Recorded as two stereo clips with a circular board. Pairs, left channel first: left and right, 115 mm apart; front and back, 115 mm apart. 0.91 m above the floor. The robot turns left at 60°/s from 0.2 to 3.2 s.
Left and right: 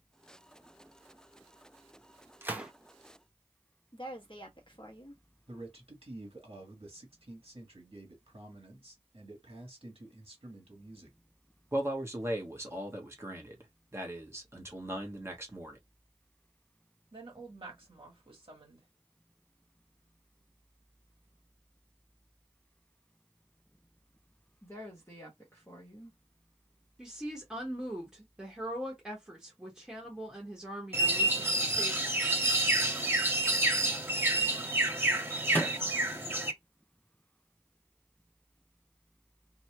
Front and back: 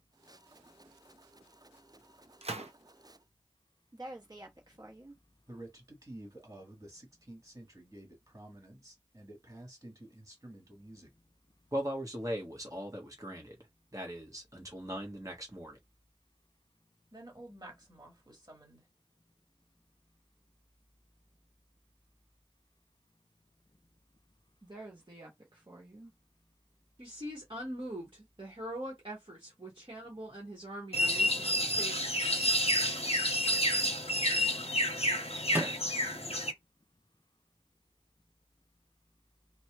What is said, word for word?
There is the epic for you. The recitative of the sixteenth century gave it prominence, and it passed into instrumental music. Twelve hours' delay was all that was granted, that is, until nine the next morning. Then old Maximoff was summoned. There's the epic for you. He sees unmoved the heroic efforts which Hannibal and his army are making in the state.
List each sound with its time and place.
2.4 s a gunshot: 160° right, 0.6 m; by 2.7 s 175° right, 0.6 m
3.9 s a woman speaking: 130° left, 1.0 m
5.5 s a man speaking: 120° right, 1.5 m
11.7 s a man speaking: 140° right, 1.1 m
17.1 s a woman speaking: 125° right, 1.5 m
24.6 s a woman speaking: 150° left, 0.8 m
27.0 s a woman speaking: 170° right, 1.1 m
30.9 s a bird: 20° right, 0.6 m
35.5 s a microwave: 135° left, 0.6 m